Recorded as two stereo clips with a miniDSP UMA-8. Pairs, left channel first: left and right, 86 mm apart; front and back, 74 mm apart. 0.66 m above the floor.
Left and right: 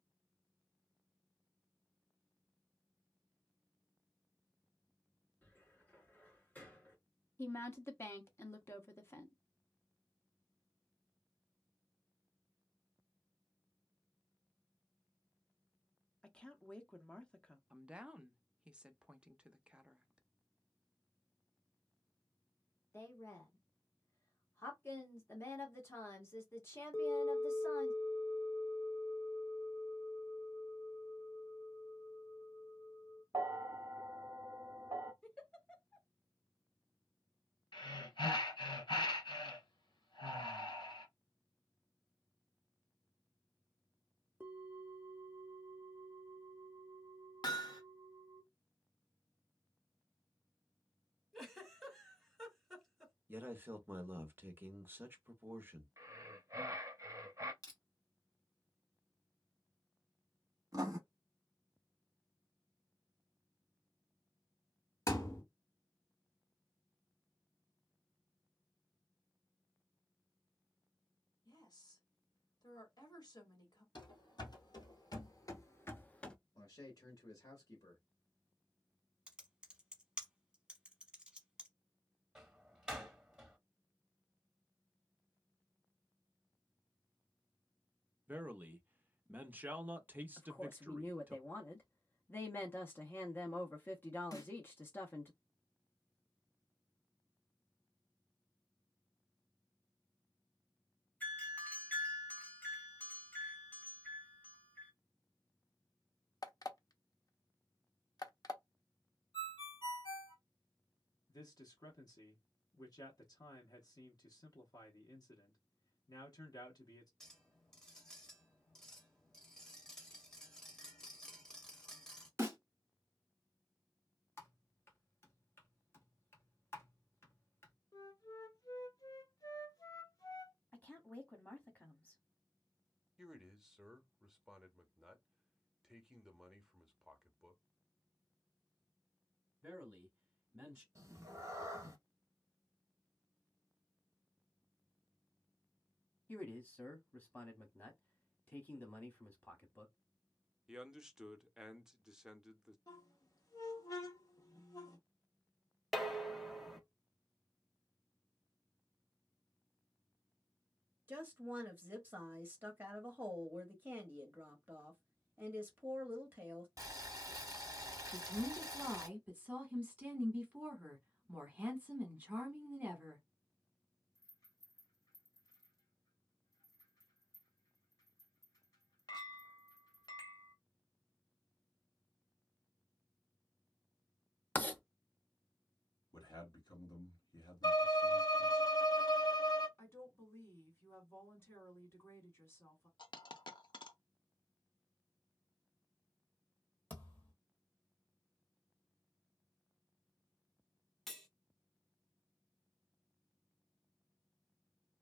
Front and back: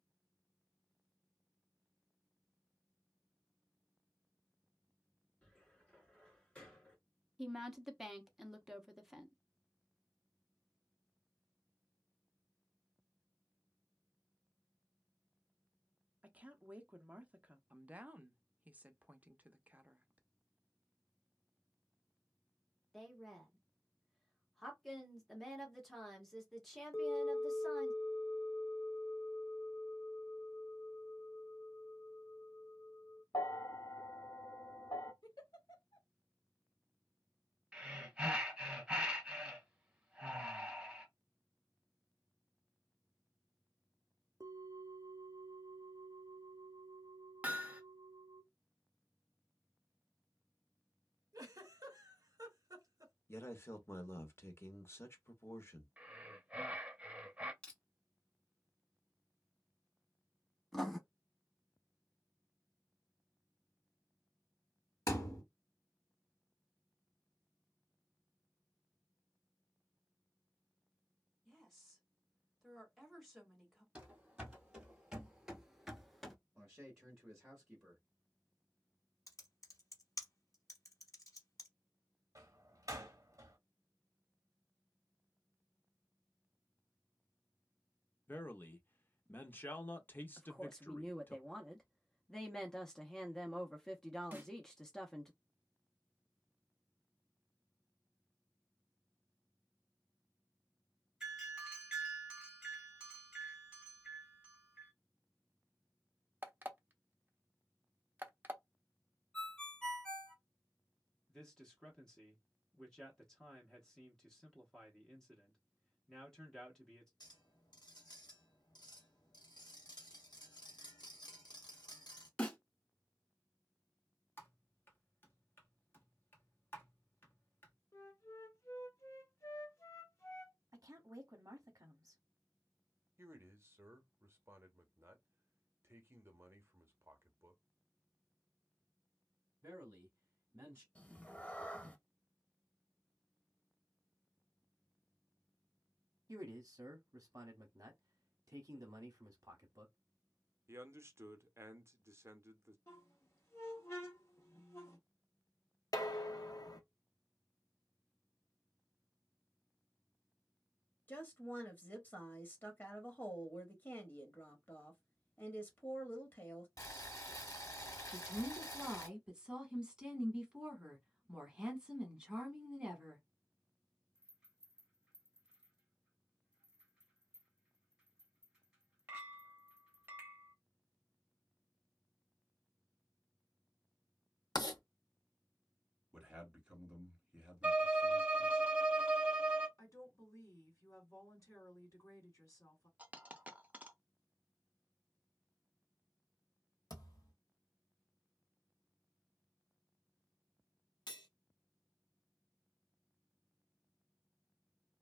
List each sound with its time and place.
5.4 s a cupboard door: 55° left, 1.2 m
7.4 s a woman speaking: 95° left, 0.7 m
16.2 s a woman speaking: 150° left, 0.6 m
17.7 s a woman speaking: 150° right, 0.5 m
22.9 s a woman speaking: 85° left, 1.1 m
26.9 s a bell: 45° left, 0.6 m
33.3 s a bell: 35° right, 0.8 m
35.2 s a giggle: 10° left, 0.9 m
37.7 s breathing: 100° left, 1.6 m
44.4 s a bell: 155° right, 0.6 m
47.4 s hammering: 115° left, 0.7 m
51.3 s a giggle: straight behind, 0.9 m
53.3 s a man speaking: 40° right, 0.6 m
56.0 s breathing: 115° right, 0.5 m
57.6 s crushing: 70° left, 1.3 m
60.7 s writing: 85° right, 0.8 m
65.1 s a thud: 40° left, 1.3 m
71.5 s a woman speaking: 90° left, 1.5 m
74.0 s running footsteps: 105° left, 1.5 m; by 76.3 s 60° left, 0.6 m
76.5 s a man speaking: 95° left, 1.1 m
79.3 s typing on a keyboard: 15° right, 0.7 m
82.3 s a door slam: 165° right, 0.8 m
88.3 s a man speaking: 40° right, 0.5 m
90.4 s a woman speaking: 75° left, 0.6 m
94.3 s a snare drum: 120° left, 1.1 m
101.2 s a doorbell: 115° left, 1.6 m
106.4 s an alarm clock: 120° left, 0.6 m
109.3 s a ringtone: 80° left, 1.3 m
111.3 s a man speaking: 80° left, 0.8 m
117.2 s a clink: 10° left, 1.0 m
122.4 s a snare drum: 65° right, 1.2 m
124.4 s typing on a keyboard: 45° left, 1.1 m
127.9 s a flute: 45° left, 0.7 m
130.7 s a woman speaking: 155° left, 0.9 m
133.2 s a man speaking: 170° right, 0.8 m
139.6 s a man speaking: 140° right, 0.9 m
140.9 s a cat meowing: 60° right, 0.7 m
146.3 s a man speaking: 150° left, 0.8 m
150.7 s a man speaking: 170° right, 0.6 m
152.9 s a squeak: 50° left, 0.9 m
155.9 s dishes clattering: straight ahead, 0.6 m
161.1 s a woman speaking: 40° right, 1.0 m
166.8 s boiling: 40° right, 0.9 m
168.1 s a woman speaking: 120° right, 1.2 m
174.2 s a rattle: 105° left, 1.6 m
179.1 s a clink: 120° left, 0.8 m
184.6 s writing: 25° left, 0.7 m
186.1 s a man speaking: 100° left, 1.8 m
187.6 s a violin: 110° left, 0.7 m
189.8 s a woman speaking: 35° left, 1.8 m
193.0 s a dropped coin: 110° left, 0.5 m
196.9 s a thud: 25° left, 1.2 m
201.1 s cutlery clinking: 5° left, 0.7 m